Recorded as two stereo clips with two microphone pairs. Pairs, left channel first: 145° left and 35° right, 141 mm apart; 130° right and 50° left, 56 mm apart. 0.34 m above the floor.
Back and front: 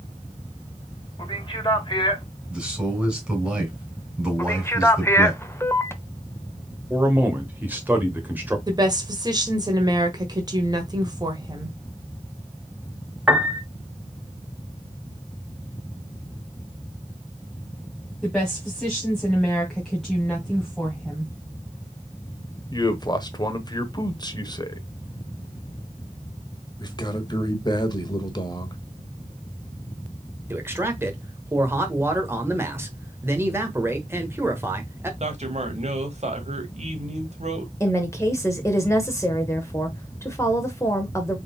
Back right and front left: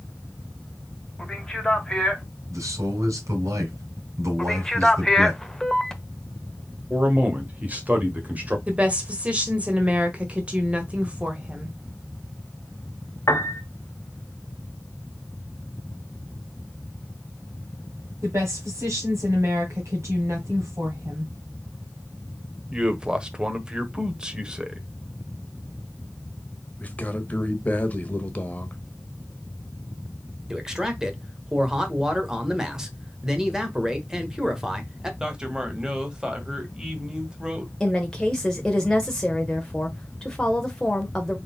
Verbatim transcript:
We're being chewed up here. The soul is the life. The We're life is the here. breath. For a moment, he studied the construction. The best physicians in America could do nothing for him. The best physicians in America could do nothing for him. You have lost one of your boots, you say. We've got it very badly, little dog. To extract it, pour hot water on the mass, then evaporate and purify. At Doctor Martineau thought her evening throat. In many cases, it is necessary, therefore, to follow the form of the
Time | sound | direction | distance
1.2 | a man speaking | 160° left | 1.8 m
2.5 | a man speaking | 50° left | 3 m
4.4 | a man speaking | 170° left | 0.9 m
6.9 | a man speaking | 30° left | 1.4 m
8.7 | a woman speaking | straight ahead | 1.2 m
13.3 | a piano | 115° right | 1.0 m
18.2 | a woman speaking | 60° left | 1.9 m
22.7 | a man speaking | 110° left | 1.0 m
26.8 | a man speaking | 175° right | 1.2 m
30.5 | a man speaking | 10° right | 1.1 m
35.2 | a man speaking | 25° right | 1.5 m
37.8 | a woman speaking | 170° left | 1.1 m